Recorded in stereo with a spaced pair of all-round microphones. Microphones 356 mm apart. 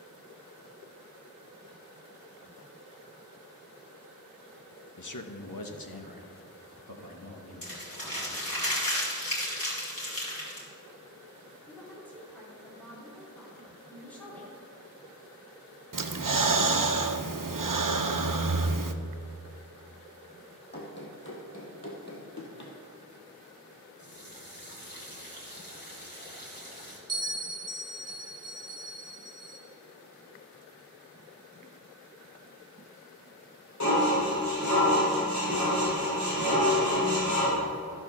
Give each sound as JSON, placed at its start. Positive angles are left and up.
{"t": 5.0, "sound": "a man speaking", "side_deg": 50, "distance_m": 0.7}
{"t": 7.6, "sound": "crumpling", "side_deg": 65, "distance_m": 3.0}
{"t": 11.7, "sound": "a woman speaking", "side_deg": 5, "distance_m": 3.0}
{"t": 15.9, "sound": "breathing", "side_deg": -60, "distance_m": 0.6}
{"t": 20.7, "sound": "running footsteps", "side_deg": 30, "distance_m": 2.5}
{"t": 24.0, "sound": "a running tap", "side_deg": 70, "distance_m": 2.0}
{"t": 27.1, "sound": "a bell", "side_deg": -45, "distance_m": 1.3}
{"t": 33.8, "sound": "dishes clattering", "side_deg": 50, "distance_m": 3.0}